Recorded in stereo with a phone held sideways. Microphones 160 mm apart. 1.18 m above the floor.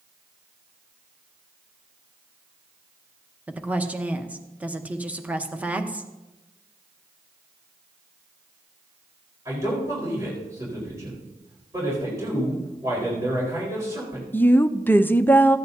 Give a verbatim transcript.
But the question is, does a teacher suppress the facts? I don't believe it, said the pigeon. But if they do, why then they're a kind of serpent. You busy bell.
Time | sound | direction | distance
3.5 | a woman speaking | 10° right (ahead or behind) | 1.0 m
9.4 | a man speaking | 20° right (ahead or behind) | 4.5 m
14.3 | a woman speaking | 10° left (ahead or behind) | 0.6 m